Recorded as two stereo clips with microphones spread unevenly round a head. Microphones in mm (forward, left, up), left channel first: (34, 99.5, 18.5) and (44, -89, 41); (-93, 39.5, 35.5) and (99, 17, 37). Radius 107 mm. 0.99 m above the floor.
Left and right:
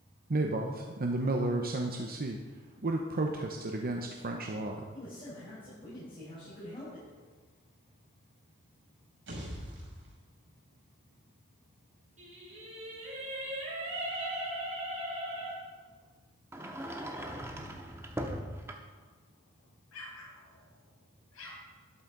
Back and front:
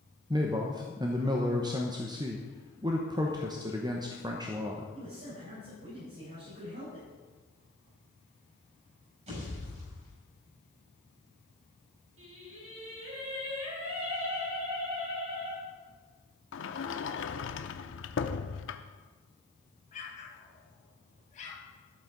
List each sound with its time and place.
0.3 s a man speaking: 70° right, 1.0 m
4.9 s a man speaking: 30° left, 5 m
9.3 s a pop: 65° right, 6 m
12.2 s singing: 40° right, 7 m
16.5 s a sliding door: 160° right, 0.7 m
19.9 s an explosion: 120° left, 2.5 m